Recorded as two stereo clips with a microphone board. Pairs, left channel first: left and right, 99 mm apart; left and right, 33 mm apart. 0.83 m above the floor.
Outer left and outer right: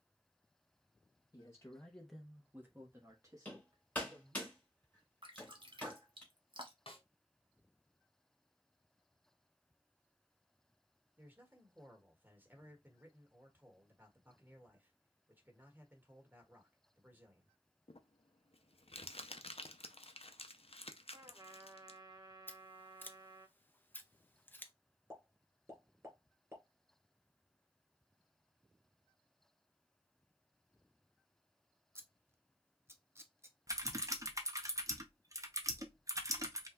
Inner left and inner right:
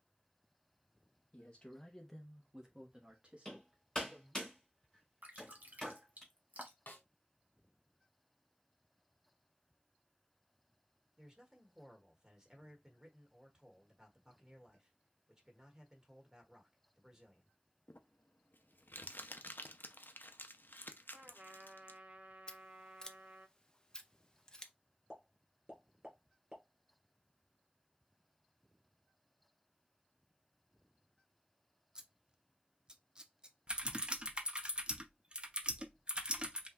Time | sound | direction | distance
1.3 | a man speaking | 40° left (ahead or behind) | 0.8 m
3.5 | hammering | 15° left (ahead or behind) | 3 m
5.2 | dripping | 55° right (ahead or behind) | 1.2 m
6.9 | a snare drum | 65° left (ahead or behind) | 1.1 m
11.2 | a man speaking | 20° right (ahead or behind) | 1.5 m
17.9 | crumpling | 75° left (ahead or behind) | 0.6 m
21.1 | a trumpet | 40° right (ahead or behind) | 0.8 m
22.5 | scissors | 20° left (ahead or behind) | 0.6 m
25.1 | a pop | 25° right (ahead or behind) | 2 m
31.9 | scissors | 25° right (ahead or behind) | 0.6 m
33.7 | typing on a keyboard | 35° right (ahead or behind) | 0.6 m